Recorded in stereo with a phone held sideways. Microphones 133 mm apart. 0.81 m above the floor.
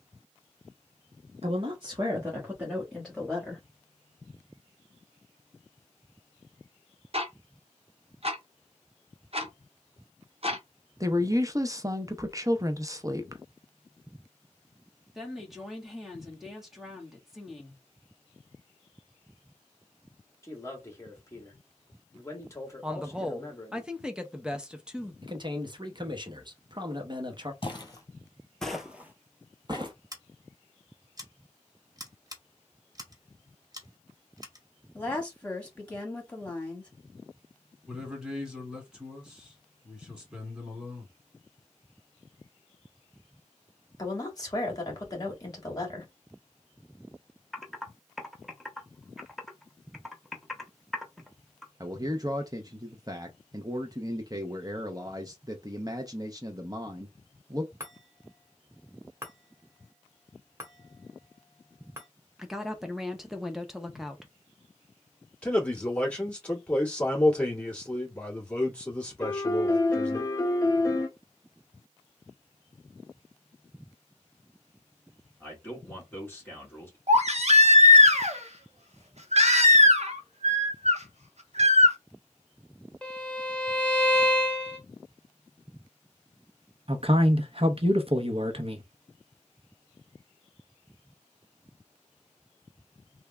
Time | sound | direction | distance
1.4 | a woman speaking | 55° right (ahead or behind) | 0.9 m
7.1 | ticking | 50° right (ahead or behind) | 0.7 m
11.0 | a woman speaking | 25° right (ahead or behind) | 0.6 m
15.2 | a woman speaking | centre (ahead or behind) | 1.5 m
20.4 | a man speaking | 25° left (ahead or behind) | 1.5 m
22.8 | a man speaking | 5° right (ahead or behind) | 0.6 m
25.2 | a man speaking | 35° right (ahead or behind) | 0.8 m
27.6 | footsteps | 40° left (ahead or behind) | 1.0 m
30.1 | scissors | 30° right (ahead or behind) | 1.2 m
35.0 | a woman speaking | 10° left (ahead or behind) | 1.0 m
37.9 | a man speaking | 5° right (ahead or behind) | 2.5 m
44.0 | a woman speaking | 30° left (ahead or behind) | 1.6 m
47.5 | typing on a keyboard | centre (ahead or behind) | 0.9 m
51.8 | a man speaking | 30° right (ahead or behind) | 0.6 m
57.8 | a chime | 20° right (ahead or behind) | 1.3 m
62.4 | a woman speaking | centre (ahead or behind) | 0.5 m
65.4 | a man speaking | 10° left (ahead or behind) | 1.8 m
69.2 | a piano | 25° left (ahead or behind) | 0.6 m
75.4 | a man speaking | 15° left (ahead or behind) | 1.5 m
77.1 | a baby crying | 60° right (ahead or behind) | 0.8 m
83.0 | a violin | 10° left (ahead or behind) | 0.7 m
86.9 | a man speaking | 50° right (ahead or behind) | 0.7 m